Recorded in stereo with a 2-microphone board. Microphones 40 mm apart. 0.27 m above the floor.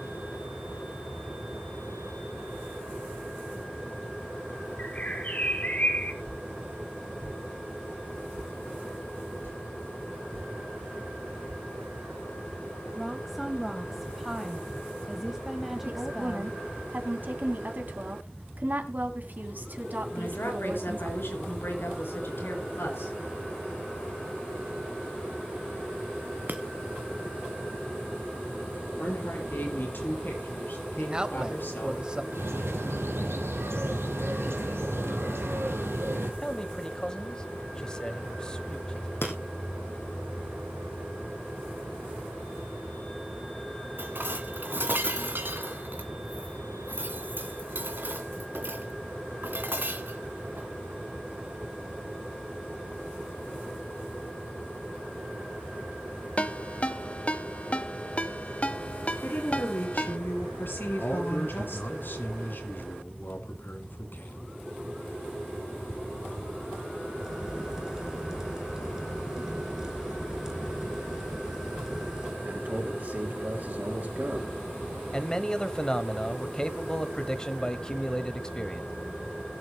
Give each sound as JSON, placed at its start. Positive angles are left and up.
{"t": 4.8, "sound": "a bird", "side_deg": 45, "distance_m": 1.9}
{"t": 6.2, "sound": "a whoosh", "side_deg": 70, "distance_m": 9.0}
{"t": 12.9, "sound": "a woman speaking", "side_deg": -5, "distance_m": 1.3}
{"t": 15.8, "sound": "a woman speaking", "side_deg": -50, "distance_m": 2.5}
{"t": 20.1, "sound": "a woman speaking", "side_deg": 70, "distance_m": 4.5}
{"t": 26.5, "sound": "breaking glass", "side_deg": -50, "distance_m": 1.2}
{"t": 29.0, "sound": "a woman speaking", "side_deg": 60, "distance_m": 5.0}
{"t": 31.0, "sound": "a man speaking", "side_deg": -20, "distance_m": 0.9}
{"t": 32.3, "sound": "a bird", "side_deg": -85, "distance_m": 1.9}
{"t": 36.4, "sound": "a man speaking", "side_deg": 20, "distance_m": 1.0}
{"t": 39.2, "sound": "breaking glass", "side_deg": 80, "distance_m": 4.5}
{"t": 44.0, "sound": "dishes clattering", "side_deg": -60, "distance_m": 1.9}
{"t": 56.4, "sound": "a ringtone", "side_deg": 35, "distance_m": 0.9}
{"t": 59.2, "sound": "a woman speaking", "side_deg": 65, "distance_m": 4.5}
{"t": 61.0, "sound": "a man speaking", "side_deg": 55, "distance_m": 2.5}
{"t": 67.2, "sound": "a crack", "side_deg": -15, "distance_m": 1.6}
{"t": 72.5, "sound": "a man speaking", "side_deg": -45, "distance_m": 4.0}
{"t": 75.1, "sound": "a man speaking", "side_deg": 20, "distance_m": 0.9}